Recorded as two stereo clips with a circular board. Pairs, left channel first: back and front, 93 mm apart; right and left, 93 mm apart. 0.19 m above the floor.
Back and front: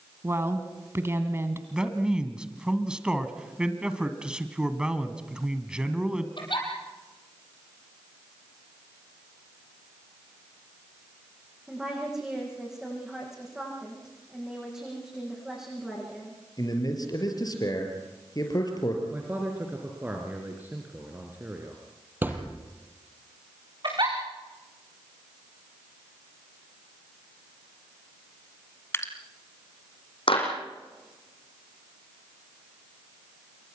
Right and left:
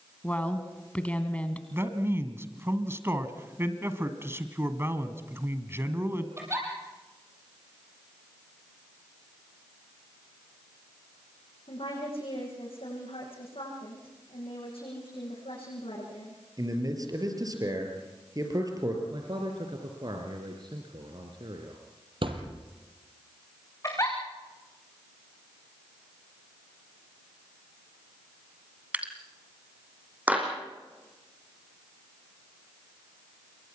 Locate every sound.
0.2 s a woman speaking: 30° right, 1.6 m
1.7 s a man speaking: 70° left, 1.7 m
6.4 s a giggle: 150° left, 5.5 m
11.7 s a woman speaking: 85° right, 8 m
16.6 s a man speaking: 135° left, 4.5 m
19.1 s a man speaking: 70° left, 3 m
22.2 s a thud: 70° left, 2.5 m
23.8 s a giggle: 35° right, 5.5 m
28.9 s dripping: 150° left, 1.9 m
30.3 s a clap: 165° left, 6 m